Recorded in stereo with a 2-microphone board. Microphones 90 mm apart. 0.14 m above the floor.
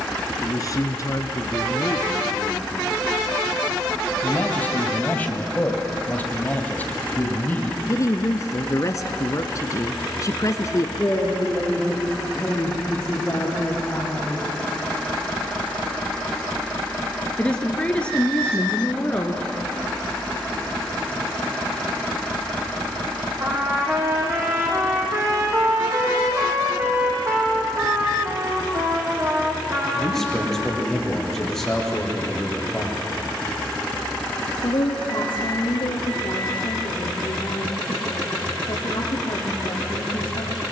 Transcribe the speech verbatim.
It will seem time for being late. Her Majesty's national court must be manifested with immediate. Giving Luther the rest of the work to do, she presently It is the greatest amusement in the world. These springs from the wigwams of the south end of the River Kwai.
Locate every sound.
0.4 s a man speaking: 45° left (ahead or behind), 1.4 m; by 3.1 s 20° left (ahead or behind), 2.5 m
4.2 s a man speaking: 20° left (ahead or behind), 3.5 m
7.9 s a woman speaking: 40° left (ahead or behind), 1.3 m
11.0 s a woman speaking: 20° left (ahead or behind), 4.5 m
17.4 s a woman speaking: 15° left (ahead or behind), 1.8 m
23.4 s a trumpet: 35° right (ahead or behind), 4.5 m
29.9 s a man speaking: 5° left (ahead or behind), 5 m
34.6 s a woman speaking: 60° left (ahead or behind), 3.5 m